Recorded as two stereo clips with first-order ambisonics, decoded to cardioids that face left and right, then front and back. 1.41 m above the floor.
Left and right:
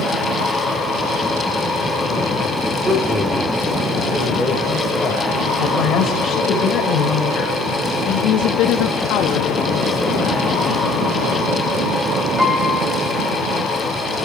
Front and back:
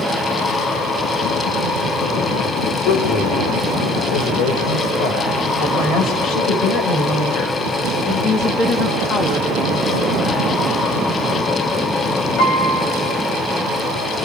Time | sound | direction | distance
2.9 | a man speaking | 15° right | 4.5 m
5.6 | a woman speaking | 35° left | 7.5 m
8.1 | a woman speaking | 60° left | 2.5 m
12.4 | a piano | 10° right | 4.5 m